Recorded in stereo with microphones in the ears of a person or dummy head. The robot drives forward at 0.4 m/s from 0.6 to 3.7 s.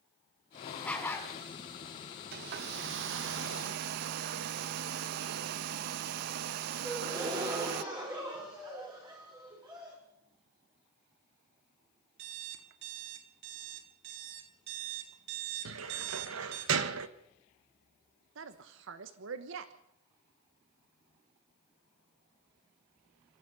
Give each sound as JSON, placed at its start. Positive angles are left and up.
{"t": 0.8, "sound": "a dog barking", "side_deg": 10, "distance_m": 3.0}
{"t": 2.3, "sound": "a hair dryer", "side_deg": -60, "distance_m": 0.8}
{"t": 6.8, "sound": "a gasp", "side_deg": -20, "distance_m": 5.5}
{"t": 12.2, "sound": "an alarm clock", "side_deg": -70, "distance_m": 1.8}
{"t": 15.7, "sound": "a cupboard door", "side_deg": -80, "distance_m": 1.2}
{"t": 18.4, "sound": "a woman speaking", "side_deg": -70, "distance_m": 1.2}